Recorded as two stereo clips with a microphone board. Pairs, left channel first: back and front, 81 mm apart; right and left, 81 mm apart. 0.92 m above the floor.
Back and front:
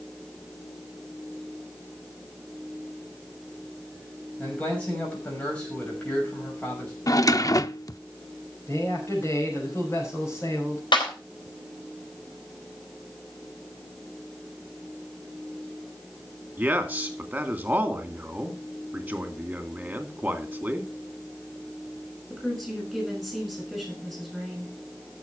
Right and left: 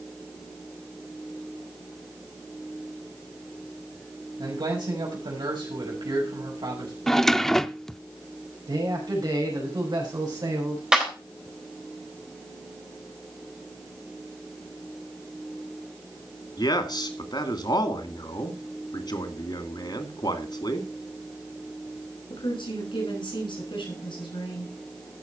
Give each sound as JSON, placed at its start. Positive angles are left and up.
{"t": 4.4, "sound": "a man speaking", "azimuth_deg": 105, "distance_m": 5.5}
{"t": 7.1, "sound": "a drawer", "azimuth_deg": -175, "distance_m": 0.6}
{"t": 8.7, "sound": "a man speaking", "azimuth_deg": 125, "distance_m": 5.5}
{"t": 10.9, "sound": "a clap", "azimuth_deg": 170, "distance_m": 3.5}
{"t": 16.6, "sound": "a man speaking", "azimuth_deg": -70, "distance_m": 2.5}
{"t": 22.3, "sound": "a woman speaking", "azimuth_deg": -95, "distance_m": 6.5}